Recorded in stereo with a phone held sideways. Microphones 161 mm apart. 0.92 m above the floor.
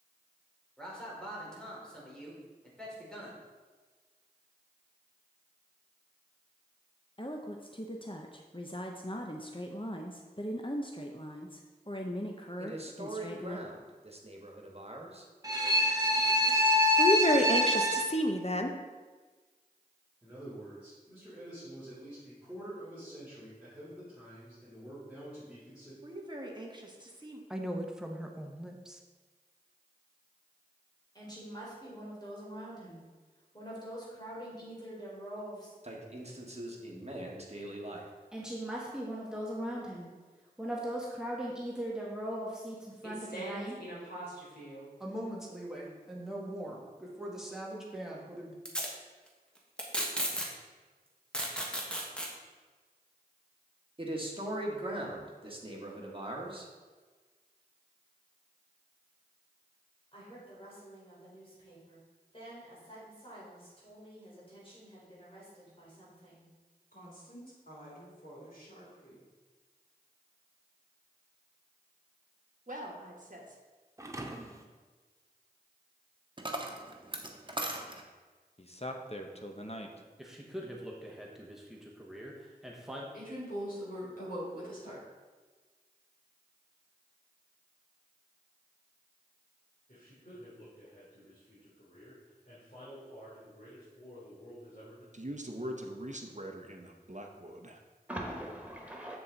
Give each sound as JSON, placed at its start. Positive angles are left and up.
{"t": 0.8, "sound": "a man speaking", "side_deg": 5, "distance_m": 2.5}
{"t": 7.2, "sound": "a woman speaking", "side_deg": 35, "distance_m": 0.5}
{"t": 12.6, "sound": "a man speaking", "side_deg": -40, "distance_m": 1.2}
{"t": 15.4, "sound": "a violin", "side_deg": -20, "distance_m": 1.0}
{"t": 17.0, "sound": "a woman speaking", "side_deg": 40, "distance_m": 0.7}
{"t": 20.2, "sound": "a man speaking", "side_deg": -5, "distance_m": 3.0}
{"t": 26.0, "sound": "a woman speaking", "side_deg": -30, "distance_m": 1.2}
{"t": 27.5, "sound": "a woman speaking", "side_deg": -5, "distance_m": 0.8}
{"t": 31.1, "sound": "a woman speaking", "side_deg": 25, "distance_m": 2.5}
{"t": 35.8, "sound": "a man speaking", "side_deg": -40, "distance_m": 1.4}
{"t": 38.3, "sound": "a woman speaking", "side_deg": -5, "distance_m": 1.1}
{"t": 43.0, "sound": "a woman speaking", "side_deg": 85, "distance_m": 3.0}
{"t": 45.0, "sound": "a woman speaking", "side_deg": 0, "distance_m": 1.7}
{"t": 48.6, "sound": "tape being pulled", "side_deg": 5, "distance_m": 1.3}
{"t": 54.0, "sound": "a man speaking", "side_deg": -35, "distance_m": 1.4}
{"t": 60.1, "sound": "a woman speaking", "side_deg": 35, "distance_m": 3.5}
{"t": 66.9, "sound": "a woman speaking", "side_deg": 65, "distance_m": 3.0}
{"t": 72.7, "sound": "a woman speaking", "side_deg": -55, "distance_m": 1.4}
{"t": 74.0, "sound": "a thud", "side_deg": -20, "distance_m": 0.7}
{"t": 76.4, "sound": "a dropped coin", "side_deg": -30, "distance_m": 0.8}
{"t": 78.6, "sound": "a man speaking", "side_deg": 40, "distance_m": 0.7}
{"t": 80.2, "sound": "a man speaking", "side_deg": 0, "distance_m": 1.0}
{"t": 83.1, "sound": "a woman speaking", "side_deg": 60, "distance_m": 4.0}
{"t": 89.9, "sound": "a man speaking", "side_deg": 55, "distance_m": 3.0}
{"t": 95.1, "sound": "a man speaking", "side_deg": -50, "distance_m": 0.8}
{"t": 98.1, "sound": "a splash", "side_deg": -10, "distance_m": 1.0}